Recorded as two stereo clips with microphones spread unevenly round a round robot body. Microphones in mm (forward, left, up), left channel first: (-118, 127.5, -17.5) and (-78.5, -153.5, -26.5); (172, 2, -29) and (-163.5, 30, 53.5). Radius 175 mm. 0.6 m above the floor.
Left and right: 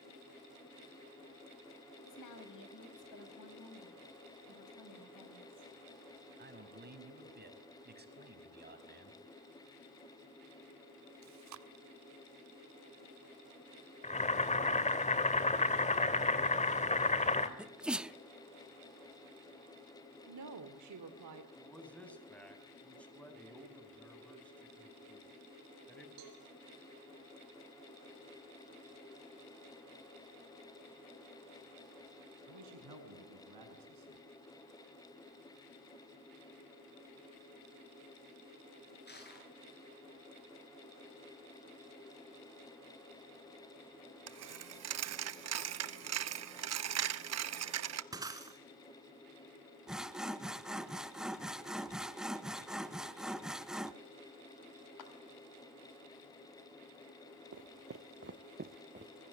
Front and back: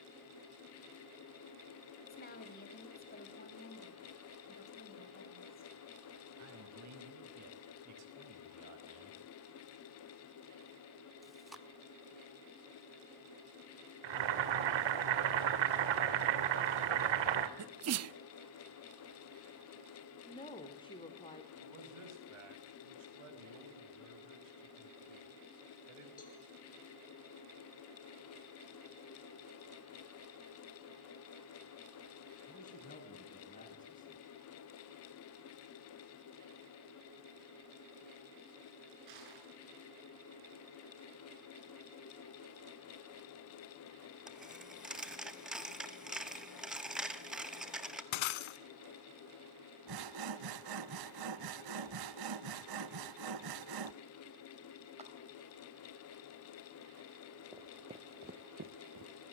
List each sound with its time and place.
2.0 s a woman speaking: 55° left, 4 m
6.4 s a man speaking: 135° right, 5 m
11.2 s chewing: 85° right, 1.4 m
14.0 s boiling: 165° left, 2 m
17.6 s a sneeze: 160° right, 0.7 m
20.3 s a woman speaking: 70° right, 1.8 m
21.6 s a man speaking: 175° right, 5 m
26.2 s a cowbell: 75° right, 4.5 m
32.5 s a man speaking: 70° right, 6.5 m
39.1 s crushing: 155° left, 9 m
44.3 s a dropped coin: 105° right, 1.0 m
48.1 s breaking glass: straight ahead, 1.2 m
49.9 s sawing: 170° right, 1.1 m
55.0 s a clap: 100° left, 3.5 m
57.5 s footsteps: 110° right, 1.2 m; by 59.1 s 150° right, 1.4 m